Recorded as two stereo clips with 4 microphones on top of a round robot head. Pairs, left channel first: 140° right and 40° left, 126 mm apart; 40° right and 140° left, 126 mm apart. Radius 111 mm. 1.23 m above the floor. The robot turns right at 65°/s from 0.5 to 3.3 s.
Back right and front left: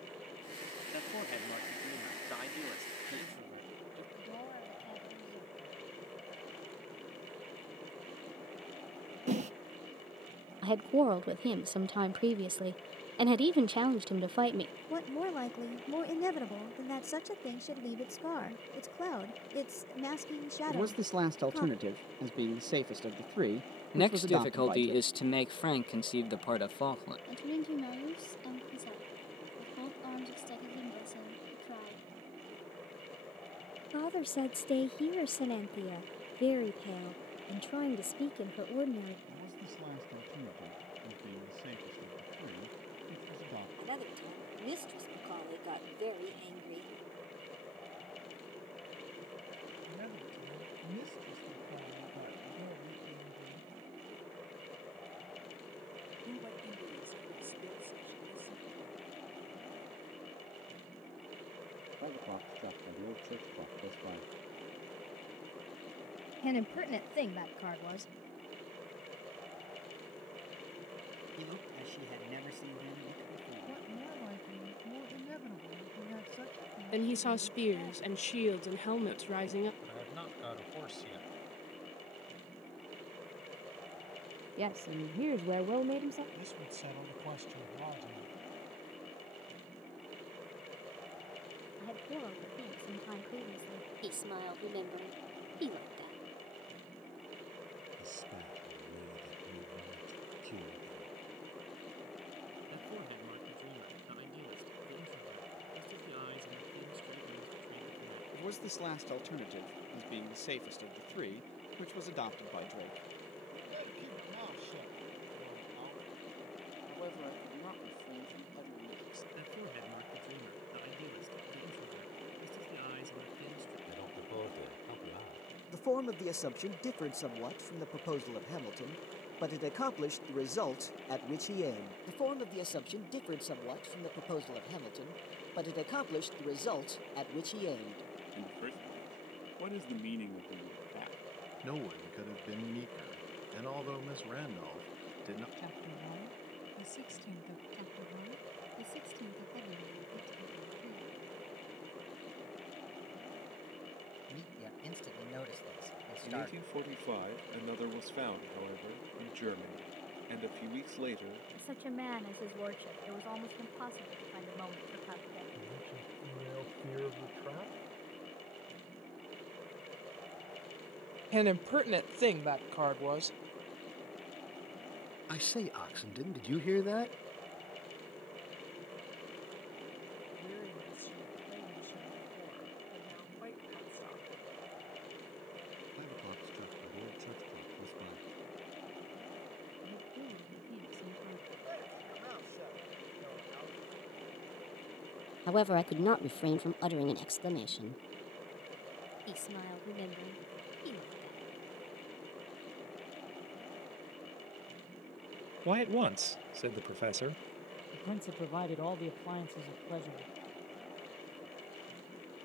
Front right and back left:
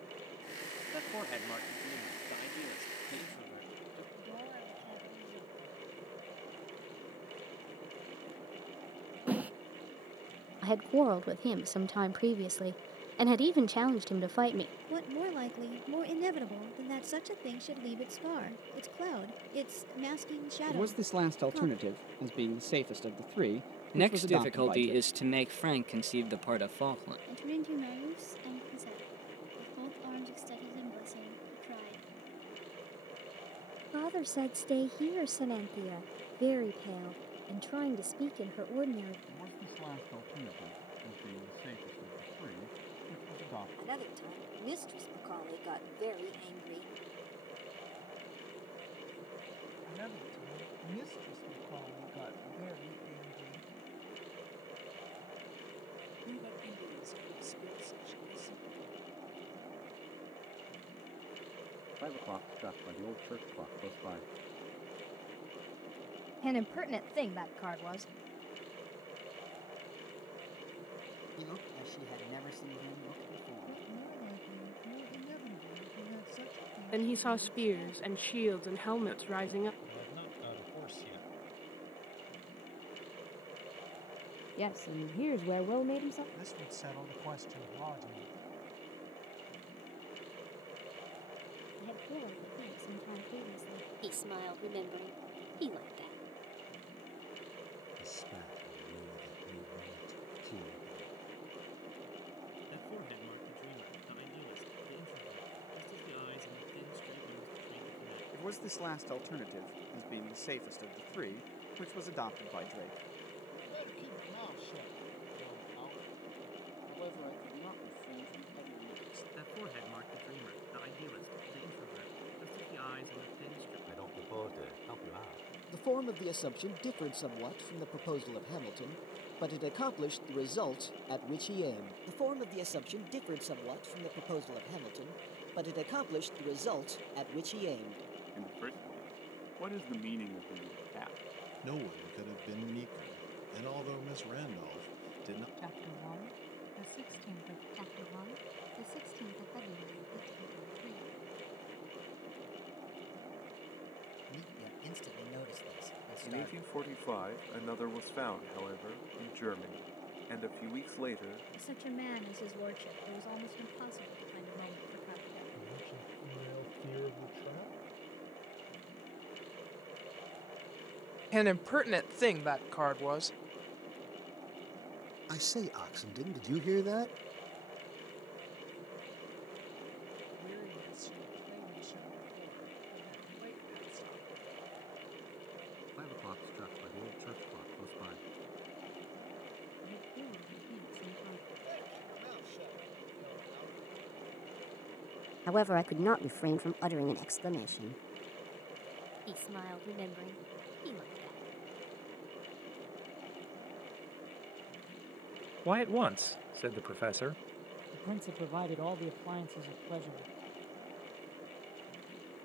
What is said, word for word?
That forehead marked the dreamer, the idealist, the introvert. I had quarreled with him some time previously, and had even challenged him to fight me. What more likely, more inevitable, than that such a thing should leave its scar, its cloud, its masking shadow? It was this last alternative, huh. as being the safest of the three. Next difficulty is to make Frank conceive the part of Falkland. Entering to Marius and Priscilla, with both arms extended in bosom, he cried. Father said stay here, Sananthea, very pale, and trying to speak in her ordinary... Was this last alternative, as being the safest of the three, which was adopted? Another time, Mistress Macaulay got very angry. Another time, Mistress Macaulay got very angry. Do what Indians could spill such medicine. Five o'clock struck by the old church clock close by. An impertinent thing that card was. He looked as she had never seen him look before. What more likely, more inevitable than that such a thing? Then he saw spears and shields and helmets rising up. I have not got a horse yet. Yes, and here's where Will made himself. This would settle the question of lodging. I had quarreled with him some time previously. He smiled, remembering. He liked that. The spat of the way that we wanted to kill him. That forehead marked the dreamer, the idealist, the introvert, just as the eyes and the thin straight nose betrayed the fanatic. It was this last alternative, as being the safest of the three, which was adopted by Drake. Keep your mouth shut. However, I could not refrain from uttering it. That forehead marked the dreamer, the idealist, the introvert, just as the eyes and the thin straight. I don't propose to help you out. The form of the assumption differed somewhat from the proposal of Hamilton, but it accomplished the result at which he aimed. The form of the assumption differed somewhat from the proposal of Hamilton, but it accomplished the result at which he aimed. In the first place, what is the meaning of the word cat? No one could have been weaker, and although Miss Randolph did not... Chapter one, the sixteenth of Chapter one, the sixteenth of February, eighteen twenty-three. Nietzsche instantly noticed this and started. In eighteen forty-five, another was found, however, in Germany, and a few weeks later... Such a man as his lordship, it was almost impossible to find a moment for confidence. Real fear of the trap? An impertinent thing that card was. I say, Oxenden, did you hear that? Five o'clock struck by the old church clock close by. However, I could not refrain from uttering an exclamation. He smiled, remembering. He looked up. Why at once? Said the professor. The prince had provided all the appliances of pleasure.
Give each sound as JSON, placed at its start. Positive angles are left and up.
{"t": 0.9, "sound": "a man speaking", "azimuth_deg": -150}
{"t": 4.2, "sound": "a woman speaking", "azimuth_deg": 170}
{"t": 9.3, "sound": "a whoosh", "azimuth_deg": 60}
{"t": 10.6, "sound": "a woman speaking", "azimuth_deg": 85}
{"t": 14.9, "sound": "a woman speaking", "azimuth_deg": 150}
{"t": 20.7, "sound": "a man speaking", "azimuth_deg": 95}
{"t": 23.9, "sound": "a man speaking", "azimuth_deg": 170}
{"t": 27.3, "sound": "a woman speaking", "azimuth_deg": 165}
{"t": 33.9, "sound": "a woman speaking", "azimuth_deg": -170}
{"t": 39.2, "sound": "a man speaking", "azimuth_deg": 35}
{"t": 43.8, "sound": "a woman speaking", "azimuth_deg": 85}
{"t": 49.9, "sound": "a woman speaking", "azimuth_deg": 45}
{"t": 56.2, "sound": "a woman speaking", "azimuth_deg": 115}
{"t": 62.0, "sound": "a man speaking", "azimuth_deg": 60}
{"t": 66.4, "sound": "a woman speaking", "azimuth_deg": -125}
{"t": 71.4, "sound": "a man speaking", "azimuth_deg": 20}
{"t": 73.7, "sound": "a woman speaking", "azimuth_deg": -60}
{"t": 76.9, "sound": "a woman speaking", "azimuth_deg": -120}
{"t": 79.8, "sound": "a man speaking", "azimuth_deg": -55}
{"t": 84.6, "sound": "a woman speaking", "azimuth_deg": 0}
{"t": 86.3, "sound": "a man speaking", "azimuth_deg": 75}
{"t": 91.8, "sound": "a woman speaking", "azimuth_deg": -60}
{"t": 94.0, "sound": "a woman speaking", "azimuth_deg": 90}
{"t": 98.0, "sound": "a man speaking", "azimuth_deg": 25}
{"t": 102.7, "sound": "a man speaking", "azimuth_deg": -5}
{"t": 108.3, "sound": "a man speaking", "azimuth_deg": -110}
{"t": 113.5, "sound": "a man speaking", "azimuth_deg": 5}
{"t": 116.9, "sound": "a woman speaking", "azimuth_deg": -85}
{"t": 119.4, "sound": "a man speaking", "azimuth_deg": 40}
{"t": 123.9, "sound": "a man speaking", "azimuth_deg": -120}
{"t": 125.7, "sound": "a man speaking", "azimuth_deg": -80}
{"t": 132.1, "sound": "a man speaking", "azimuth_deg": 170}
{"t": 138.3, "sound": "a man speaking", "azimuth_deg": -120}
{"t": 141.6, "sound": "a man speaking", "azimuth_deg": 120}
{"t": 145.6, "sound": "a woman speaking", "azimuth_deg": -120}
{"t": 147.7, "sound": "a woman speaking", "azimuth_deg": 55}
{"t": 154.3, "sound": "a man speaking", "azimuth_deg": -60}
{"t": 156.2, "sound": "a man speaking", "azimuth_deg": 30}
{"t": 161.6, "sound": "a woman speaking", "azimuth_deg": -35}
{"t": 165.6, "sound": "a man speaking", "azimuth_deg": -35}
{"t": 171.3, "sound": "a woman speaking", "azimuth_deg": 50}
{"t": 175.3, "sound": "a man speaking", "azimuth_deg": 155}
{"t": 180.3, "sound": "a woman speaking", "azimuth_deg": 145}
{"t": 186.0, "sound": "a man speaking", "azimuth_deg": 65}
{"t": 189.8, "sound": "a woman speaking", "azimuth_deg": 5}
{"t": 191.5, "sound": "a man speaking", "azimuth_deg": 110}
{"t": 195.5, "sound": "a woman speaking", "azimuth_deg": -110}
{"t": 199.3, "sound": "a woman speaking", "azimuth_deg": -145}
{"t": 205.7, "sound": "a man speaking", "azimuth_deg": 65}
{"t": 207.9, "sound": "a man speaking", "azimuth_deg": 180}